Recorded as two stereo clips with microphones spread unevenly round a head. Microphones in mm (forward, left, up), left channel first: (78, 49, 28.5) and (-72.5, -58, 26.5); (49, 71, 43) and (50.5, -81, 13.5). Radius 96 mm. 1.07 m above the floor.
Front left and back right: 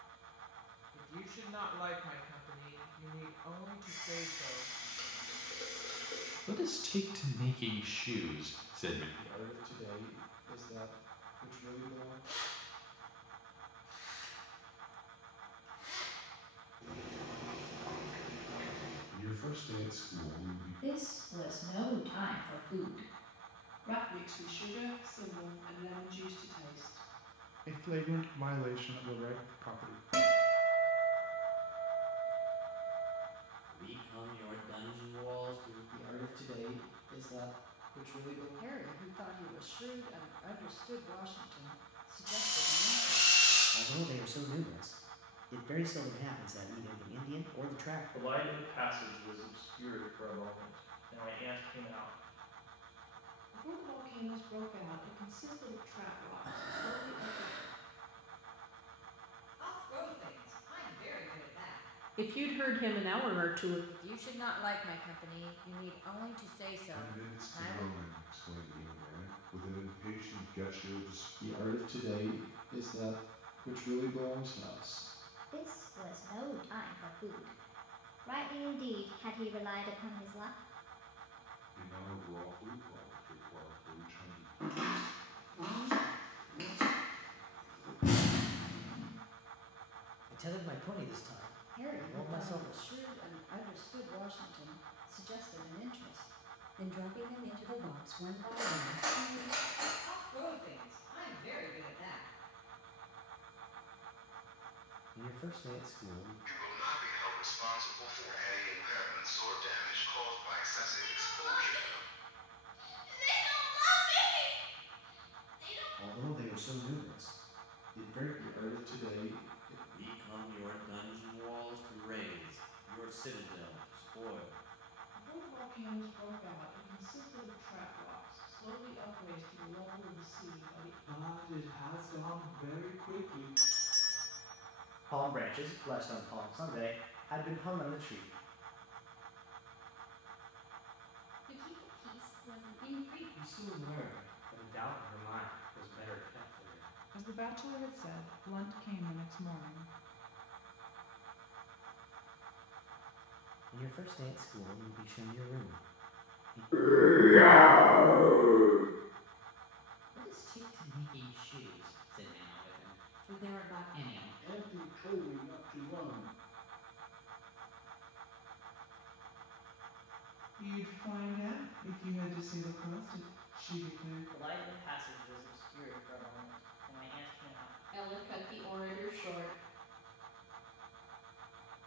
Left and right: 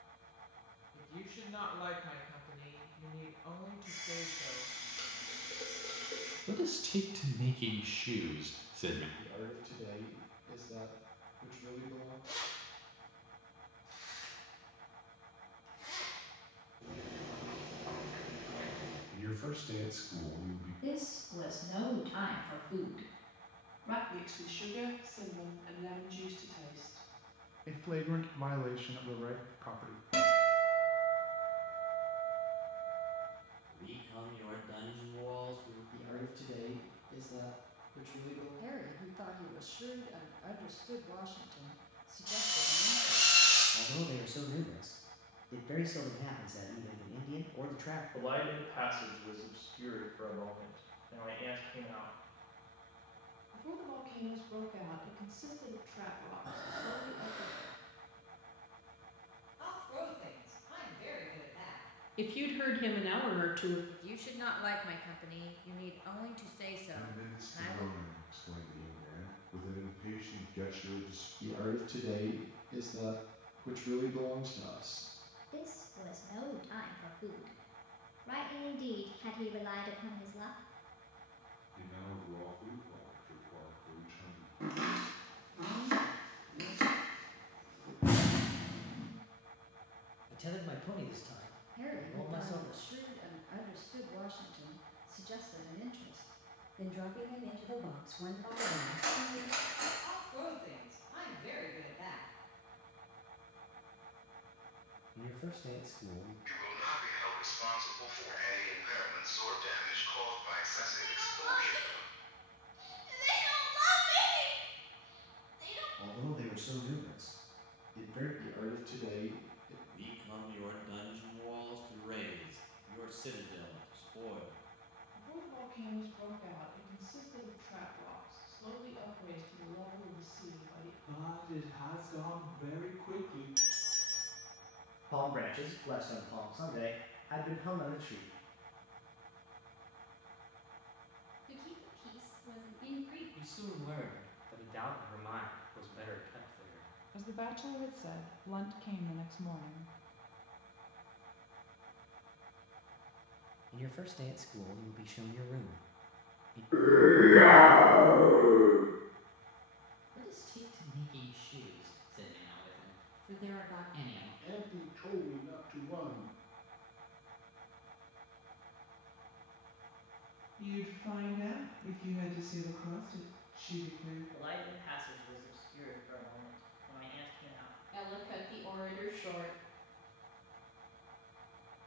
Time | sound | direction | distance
0.9 | a woman speaking | 150° left | 0.6 m
3.9 | a running tap | 50° left | 1.1 m
6.5 | a man speaking | 55° right | 0.7 m
9.2 | a man speaking | 40° left | 1.7 m
12.2 | keys jangling | 25° left | 1.0 m
16.8 | boiling | 110° right | 0.7 m
19.1 | a man speaking | 10° left | 1.9 m
20.8 | a woman speaking | 90° left | 2.5 m
24.1 | a woman speaking | straight ahead | 2 m
27.7 | a man speaking | 160° right | 0.5 m
30.1 | a guitar | 145° left | 0.6 m
33.7 | a man speaking | 160° left | 1.4 m
35.9 | a man speaking | 105° left | 1.4 m
38.6 | a woman speaking | 65° right | 0.8 m
42.3 | a drill | 35° left | 2.5 m
43.7 | a man speaking | 160° left | 0.6 m
48.1 | a man speaking | 15° left | 1.3 m
53.5 | a woman speaking | 105° right | 0.9 m
56.4 | breathing | 145° right | 0.6 m
59.6 | a woman speaking | 40° left | 1.9 m
62.2 | a woman speaking | 140° left | 0.5 m
63.9 | a woman speaking | 105° left | 0.6 m
66.9 | a man speaking | 150° left | 0.8 m
71.4 | a man speaking | 30° right | 1.6 m
75.5 | a woman speaking | 135° left | 0.6 m
81.8 | a man speaking | 130° left | 1.8 m
84.6 | chopping | 65° right | 1.1 m
88.0 | an explosion | 40° left | 0.6 m
90.3 | a man speaking | 150° left | 0.6 m
91.8 | a woman speaking | 90° right | 0.5 m
96.8 | a woman speaking | straight behind | 0.8 m
98.5 | cutlery clinking | 75° right | 0.8 m
100.0 | a woman speaking | 35° left | 1.9 m
105.2 | a man speaking | 100° left | 0.5 m
106.5 | a man speaking | 70° left | 1.4 m
111.0 | crying | 15° right | 0.9 m
116.0 | a man speaking | 100° right | 1.4 m
118.4 | a man speaking | 60° left | 1.5 m
119.8 | a man speaking | 75° right | 0.9 m
125.2 | a woman speaking | 70° left | 1.5 m
131.1 | a man speaking | 60° left | 1.7 m
133.6 | a doorbell | 65° right | 1.2 m
135.1 | a man speaking | 125° left | 0.6 m
141.5 | a woman speaking | 65° left | 1.8 m
143.3 | a man speaking | straight ahead | 1.4 m
147.1 | a woman speaking | 30° left | 0.6 m
153.7 | a man speaking | 30° right | 0.5 m
156.7 | a scream | 90° left | 0.6 m
160.2 | a man speaking | 70° right | 0.9 m
164.4 | a man speaking | 5° left | 2 m
170.6 | a woman speaking | 100° left | 2 m
174.3 | a man speaking | 105° left | 1.0 m
177.9 | a woman speaking | 135° left | 1.6 m